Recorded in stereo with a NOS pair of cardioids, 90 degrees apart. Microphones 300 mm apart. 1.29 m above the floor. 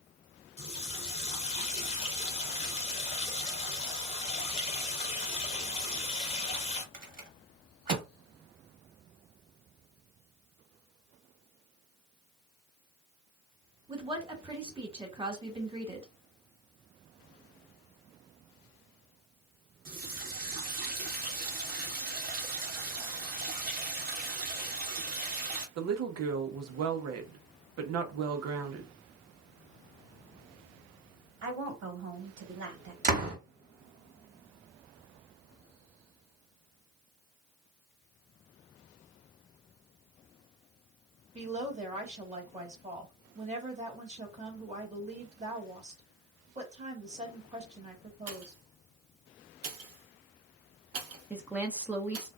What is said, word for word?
With what a pretty speech had Crosby been greeted. The little girl was well-read, but not well-grounded. I won't go home to be laughed at. Below there I shall likewise fall, whenever that one shall come who I believed thou wast. What time the sudden question I propose? His glance slowly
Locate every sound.
0.6 s a running tap: 20° left, 0.9 m
6.9 s a rattle: 30° right, 1.4 m
13.9 s a woman speaking: 20° right, 1.6 m
19.9 s a running tap: 30° right, 1.0 m
25.8 s a woman speaking: 65° right, 0.8 m
31.4 s a woman speaking: 70° right, 1.3 m
33.0 s a door slam: 25° right, 1.5 m
41.4 s a woman speaking: 25° right, 1.5 m
48.3 s a pop: 60° right, 0.9 m
51.3 s a woman speaking: 5° right, 0.7 m